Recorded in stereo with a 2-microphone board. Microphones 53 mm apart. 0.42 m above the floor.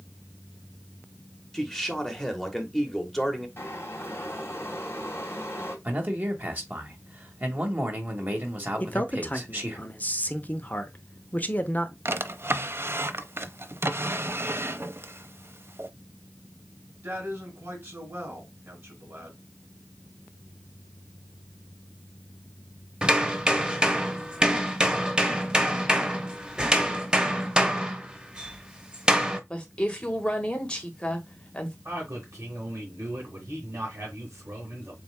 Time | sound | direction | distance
1.5 | a man speaking | 10° left (ahead or behind) | 1.2 m
3.6 | boiling | 45° left (ahead or behind) | 3 m
5.8 | a man speaking | 35° right (ahead or behind) | 1.6 m
8.8 | a man speaking | 30° left (ahead or behind) | 0.8 m
12.1 | a drawer | 50° right (ahead or behind) | 0.5 m
17.0 | a man speaking | 50° right (ahead or behind) | 3.5 m
23.0 | hammering | 15° right (ahead or behind) | 0.8 m
29.5 | a woman speaking | 20° left (ahead or behind) | 1.4 m
31.9 | a man speaking | 65° right (ahead or behind) | 2.5 m